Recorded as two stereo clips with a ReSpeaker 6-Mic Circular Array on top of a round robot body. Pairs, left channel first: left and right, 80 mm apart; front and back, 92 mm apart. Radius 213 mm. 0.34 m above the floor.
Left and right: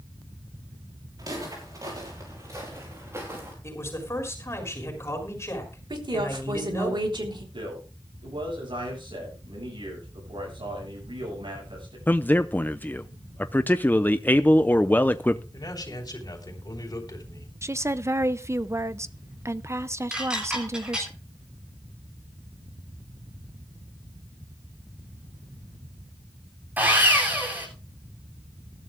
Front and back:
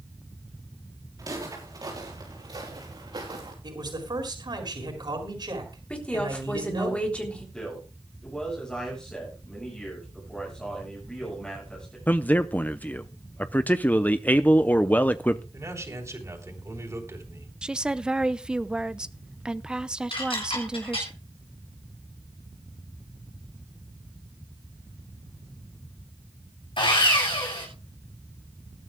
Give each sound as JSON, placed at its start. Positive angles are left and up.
{"t": 1.2, "sound": "footsteps", "azimuth_deg": -130, "distance_m": 6.5}
{"t": 3.6, "sound": "a man speaking", "azimuth_deg": 145, "distance_m": 4.5}
{"t": 5.9, "sound": "a woman speaking", "azimuth_deg": -75, "distance_m": 3.5}
{"t": 7.5, "sound": "a man speaking", "azimuth_deg": -80, "distance_m": 7.5}
{"t": 12.1, "sound": "a man speaking", "azimuth_deg": 50, "distance_m": 0.8}
{"t": 15.5, "sound": "a man speaking", "azimuth_deg": 125, "distance_m": 3.5}
{"t": 17.6, "sound": "a woman speaking", "azimuth_deg": -105, "distance_m": 0.9}
{"t": 20.1, "sound": "dishes clattering", "azimuth_deg": -10, "distance_m": 7.0}
{"t": 26.8, "sound": "sawing", "azimuth_deg": -20, "distance_m": 8.0}